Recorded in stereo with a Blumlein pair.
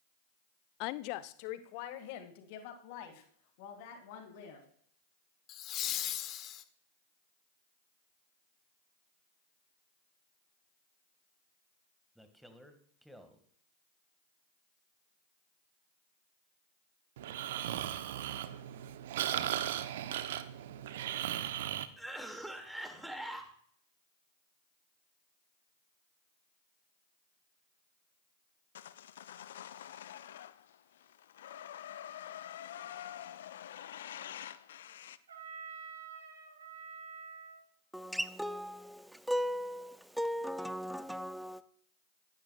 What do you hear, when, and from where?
0.8 s a woman speaking: 40° left, 0.6 m; by 4.7 s 50° left, 4.5 m
5.5 s laughter: 30° left, 1.4 m
12.2 s a man speaking: straight ahead, 2 m
17.2 s snoring: 55° right, 0.9 m
22.0 s a cough: 5° right, 2.5 m
28.8 s sawing: 60° left, 0.6 m
35.3 s a trumpet: 70° right, 5.5 m
37.9 s a guitar: 5° right, 0.7 m